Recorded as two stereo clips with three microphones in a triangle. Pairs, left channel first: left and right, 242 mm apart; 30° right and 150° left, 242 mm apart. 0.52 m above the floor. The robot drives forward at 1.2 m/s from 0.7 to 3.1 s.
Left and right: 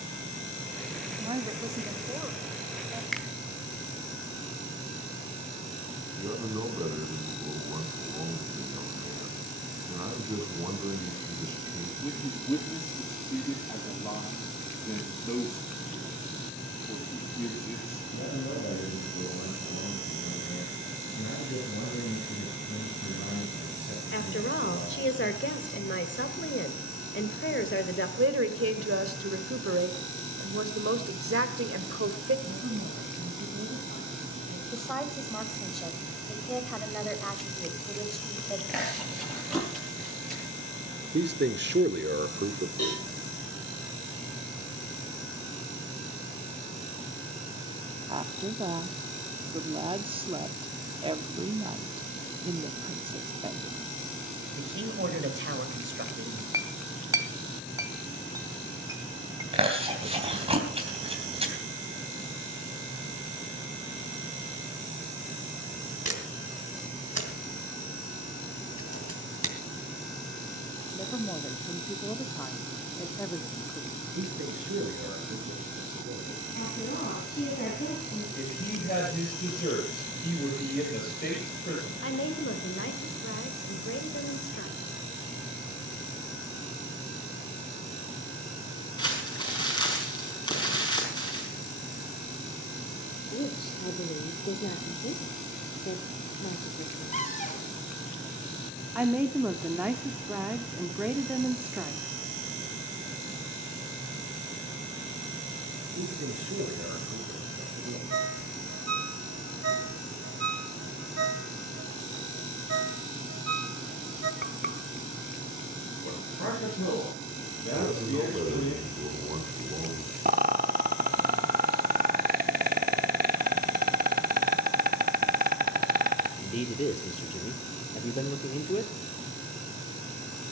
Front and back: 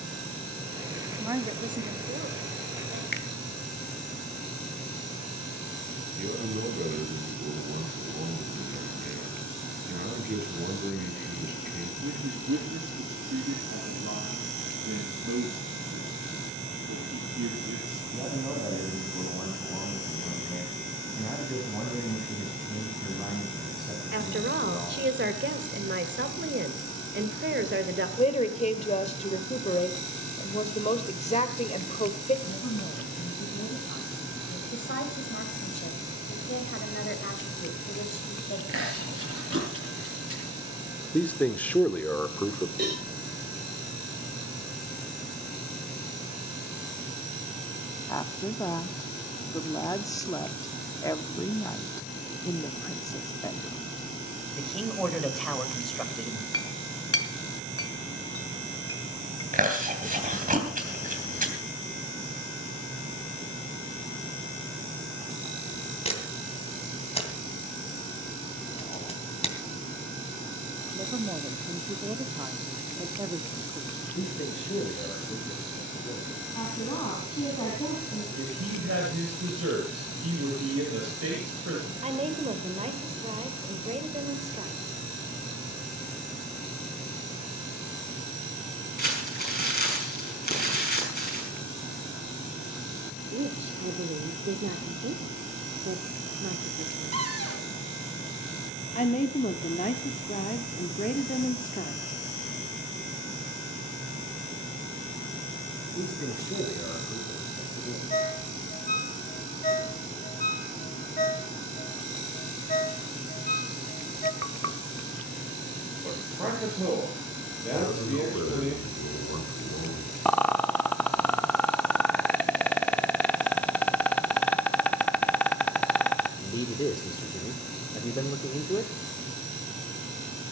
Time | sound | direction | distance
1.2 | a woman speaking | 125° right | 0.7 m
3.1 | a finger snap | straight ahead | 1.3 m
6.2 | a man speaking | 160° right | 3.5 m
12.0 | a man speaking | 170° left | 10 m
18.1 | a man speaking | 60° left | 4 m
24.1 | a woman speaking | 120° left | 1.8 m
28.2 | a woman speaking | 90° right | 1.8 m
32.5 | a woman speaking | 50° right | 3.5 m
34.7 | a woman speaking | straight ahead | 3 m
38.7 | chewing | straight behind | 7.5 m
41.1 | a man speaking | 110° right | 1.0 m
42.8 | a cowbell | 100° left | 10 m
48.1 | a woman speaking | 80° right | 0.6 m
54.6 | a man speaking | 120° right | 3 m
56.5 | a clink | 15° right | 2.5 m
59.5 | chewing | 155° right | 3.5 m
66.0 | a camera shutter | 95° right | 3 m
70.9 | a woman speaking | 145° left | 0.9 m
74.1 | a man speaking | 90° right | 3 m
76.5 | a woman speaking | 40° left | 5 m
78.3 | a woman speaking | 140° left | 8.5 m
82.0 | a woman speaking | 90° left | 2 m
89.0 | crumpling | 20° left | 5.5 m
93.3 | a woman speaking | 130° left | 1.1 m
97.1 | a cupboard door | 150° left | 2 m
99.0 | a woman speaking | 10° right | 1.1 m
106.0 | a man speaking | 105° right | 5 m
108.1 | a ringtone | 90° right | 1.0 m
114.4 | frying | 130° left | 1.2 m
116.0 | a man speaking | 65° left | 9.5 m
117.8 | a man speaking | 30° right | 4 m
120.2 | a rattle | 110° right | 0.9 m
126.4 | a man speaking | 35° left | 1.3 m